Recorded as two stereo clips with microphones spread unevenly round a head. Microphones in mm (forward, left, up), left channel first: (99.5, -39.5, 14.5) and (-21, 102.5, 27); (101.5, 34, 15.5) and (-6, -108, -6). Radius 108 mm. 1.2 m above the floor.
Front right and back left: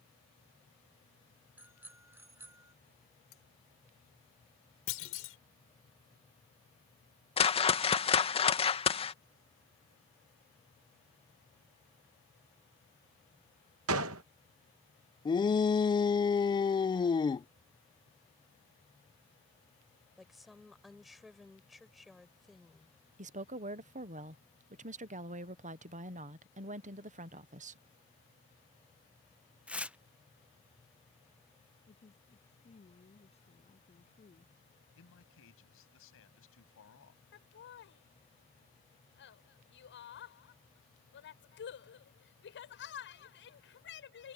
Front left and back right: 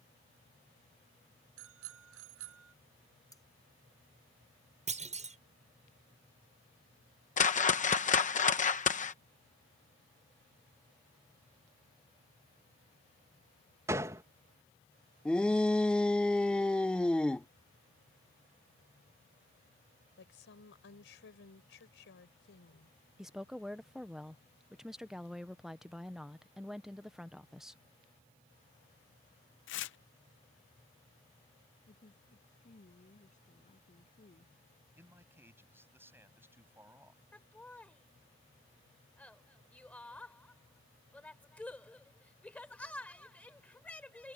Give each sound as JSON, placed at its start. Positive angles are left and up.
{"t": 1.6, "sound": "a bicycle bell", "azimuth_deg": -145}
{"t": 3.3, "sound": "cutlery clinking", "azimuth_deg": -15}
{"t": 4.9, "sound": "a clunk", "azimuth_deg": -75}
{"t": 7.4, "sound": "a whoosh", "azimuth_deg": 5}
{"t": 13.9, "sound": "a gunshot", "azimuth_deg": 155}
{"t": 15.2, "sound": "a shout", "azimuth_deg": -40}
{"t": 20.2, "sound": "a woman speaking", "azimuth_deg": 40}
{"t": 23.2, "sound": "a woman speaking", "azimuth_deg": 155}
{"t": 29.7, "sound": "tearing paper", "azimuth_deg": 45}
{"t": 31.9, "sound": "a woman speaking", "azimuth_deg": 5}
{"t": 35.0, "sound": "a man speaking", "azimuth_deg": -50}
{"t": 37.3, "sound": "laughter", "azimuth_deg": -30}